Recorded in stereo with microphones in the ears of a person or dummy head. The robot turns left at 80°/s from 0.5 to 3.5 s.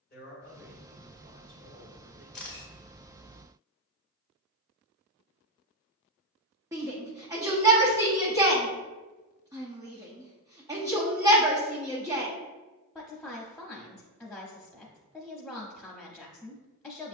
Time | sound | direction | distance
0.1 | a man speaking | 50° left | 1.9 m
2.3 | a camera shutter | centre (ahead or behind) | 0.8 m
6.7 | a shout | 10° right (ahead or behind) | 0.6 m
12.9 | a woman speaking | 5° left (ahead or behind) | 0.6 m